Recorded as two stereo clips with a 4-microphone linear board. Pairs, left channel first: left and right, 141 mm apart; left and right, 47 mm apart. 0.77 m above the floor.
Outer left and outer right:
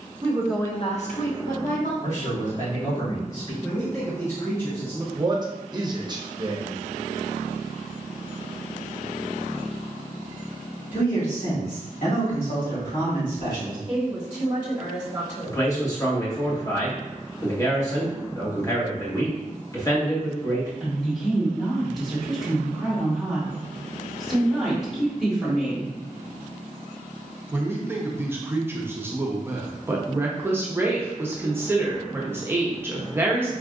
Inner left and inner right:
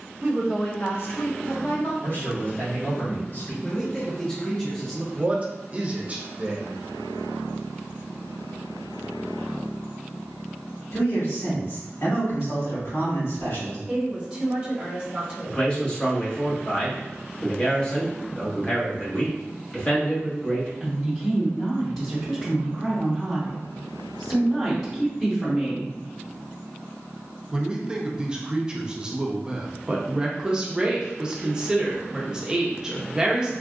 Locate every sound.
0.2 s a woman speaking: 45° right (ahead or behind), 0.6 m; by 1.9 s 75° left (ahead or behind), 1.9 m
2.0 s a man speaking: 55° left (ahead or behind), 1.8 m
3.6 s a man speaking: 15° left (ahead or behind), 0.8 m
5.1 s a man speaking: 30° right (ahead or behind), 0.6 m
10.9 s a man speaking: 70° left (ahead or behind), 2.0 m
13.9 s a woman speaking: 15° right (ahead or behind), 1.0 m
15.5 s a man speaking: 25° left (ahead or behind), 1.2 m
20.8 s a woman speaking: centre (ahead or behind), 1.0 m
27.5 s a man speaking: 15° right (ahead or behind), 0.5 m
29.9 s a woman speaking: 15° right (ahead or behind), 0.6 m